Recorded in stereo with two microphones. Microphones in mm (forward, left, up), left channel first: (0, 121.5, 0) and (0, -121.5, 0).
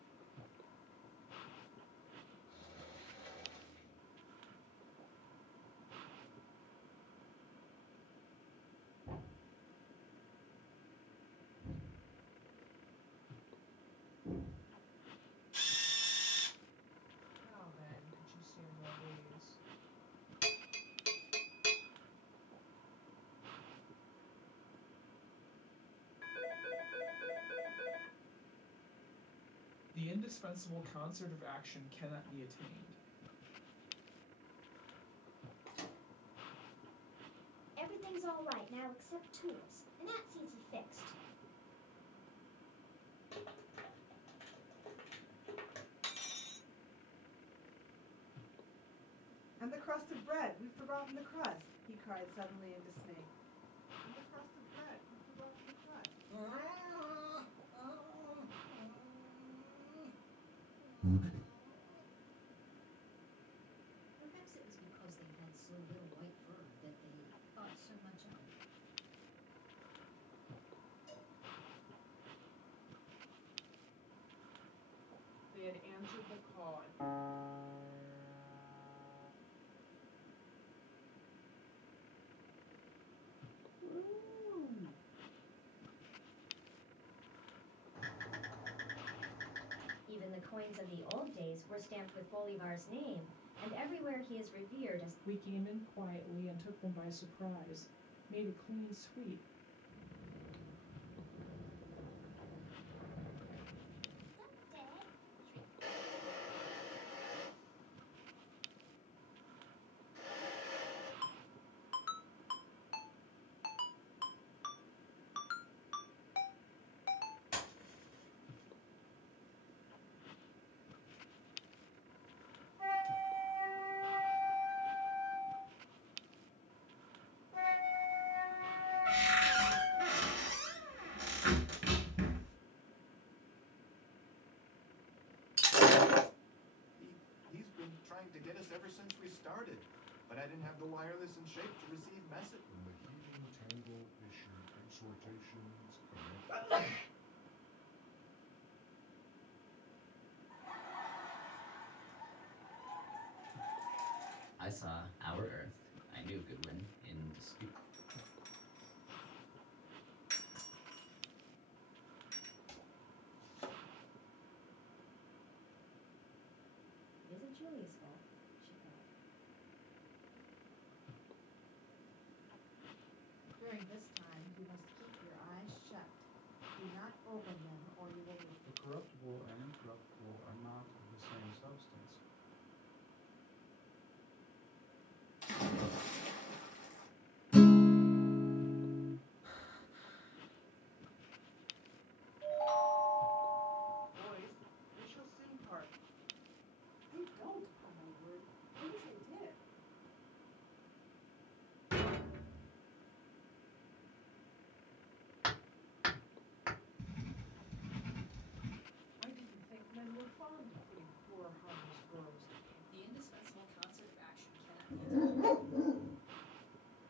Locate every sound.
2.5 s a sliding door: 20° left (ahead or behind), 1.5 m
9.1 s a thud: 25° right (ahead or behind), 0.7 m
15.5 s a drill: 30° left (ahead or behind), 1.1 m
17.4 s a woman speaking: centre (ahead or behind), 2.0 m
20.4 s a bell: 75° left (ahead or behind), 0.7 m
26.2 s a phone ringing: 25° right (ahead or behind), 1.8 m
29.9 s a man speaking: 5° left (ahead or behind), 0.9 m
35.7 s a microwave: 35° right (ahead or behind), 1.0 m
37.8 s a woman speaking: 25° left (ahead or behind), 0.9 m
43.3 s a rattle: 25° left (ahead or behind), 0.8 m
46.0 s cutlery clinking: 25° left (ahead or behind), 0.6 m
49.6 s a woman speaking: 5° left (ahead or behind), 1.0 m
54.0 s a woman speaking: 40° left (ahead or behind), 1.4 m
56.3 s crying: 20° right (ahead or behind), 0.9 m
61.0 s breathing: 85° right, 0.6 m
64.2 s a woman speaking: 25° right (ahead or behind), 1.0 m
71.1 s a cowbell: 15° left (ahead or behind), 1.8 m
75.5 s a woman speaking: 5° left (ahead or behind), 1.0 m
77.0 s a piano: centre (ahead or behind), 1.1 m
83.8 s a cat meowing: 75° left (ahead or behind), 0.7 m
88.0 s typing on a keyboard: 10° left (ahead or behind), 1.5 m
90.1 s a woman speaking: 5° left (ahead or behind), 1.9 m
95.2 s a woman speaking: 40° left (ahead or behind), 1.2 m
99.9 s snoring: 45° left (ahead or behind), 0.7 m
104.4 s a woman speaking: 5° right (ahead or behind), 1.8 m
105.8 s a drawer: 60° left (ahead or behind), 1.0 m
111.2 s a ringtone: 65° left (ahead or behind), 0.5 m
117.5 s a pop: 35° left (ahead or behind), 1.2 m
122.8 s a flute: 25° right (ahead or behind), 2 m
127.5 s a flute: 15° left (ahead or behind), 2 m
129.1 s a cupboard door: 45° right (ahead or behind), 0.6 m
135.6 s breaking glass: 85° right, 0.7 m
137.0 s a man speaking: 5° right (ahead or behind), 1.6 m
142.7 s a man speaking: 10° right (ahead or behind), 1.0 m
146.5 s a sneeze: 20° right (ahead or behind), 1.0 m
150.5 s laughter: 15° left (ahead or behind), 2.5 m
154.6 s a man speaking: 10° right (ahead or behind), 2 m
157.8 s a doorbell: 15° left (ahead or behind), 1.4 m
162.7 s chopping: 25° left (ahead or behind), 0.6 m
167.2 s a woman speaking: 30° right (ahead or behind), 1.0 m
173.6 s a woman speaking: 20° right (ahead or behind), 1.1 m
178.7 s a man speaking: 25° left (ahead or behind), 1.1 m
185.4 s a splash: 30° left (ahead or behind), 0.7 m
187.5 s a guitar: 5° left (ahead or behind), 0.7 m
189.4 s breathing: 10° left (ahead or behind), 2 m
192.4 s a chime: 15° left (ahead or behind), 2.5 m
194.2 s a woman speaking: 25° right (ahead or behind), 1.0 m
197.1 s a woman speaking: 20° right (ahead or behind), 1.9 m
201.9 s dishes clattering: 10° right (ahead or behind), 1.8 m
205.4 s hammering: 5° right (ahead or behind), 1.6 m
207.0 s writing: 5° left (ahead or behind), 2.5 m
209.2 s a woman speaking: 5° left (ahead or behind), 1.8 m
212.9 s a man speaking: 20° left (ahead or behind), 1.4 m
214.9 s a dog barking: 30° left (ahead or behind), 1.6 m